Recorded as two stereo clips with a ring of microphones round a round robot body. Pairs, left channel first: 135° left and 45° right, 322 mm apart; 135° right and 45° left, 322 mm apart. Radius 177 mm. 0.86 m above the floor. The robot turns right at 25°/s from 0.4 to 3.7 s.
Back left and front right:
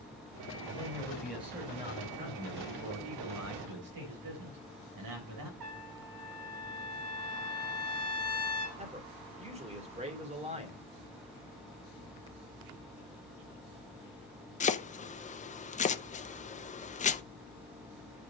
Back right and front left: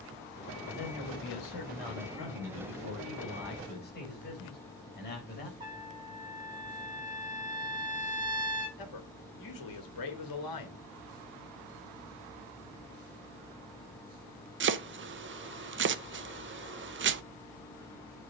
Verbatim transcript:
And then there would be a certain amount of imprisonment before Eagle Eye could state his business. And after that... Never. Usually as brave as a lion.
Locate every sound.
0.6 s a man speaking: 150° right, 4 m; by 5.5 s 75° right, 4 m
5.6 s a trumpet: 35° right, 3 m
8.8 s a man speaking: 115° right, 2.5 m
14.6 s chopping: 80° left, 0.7 m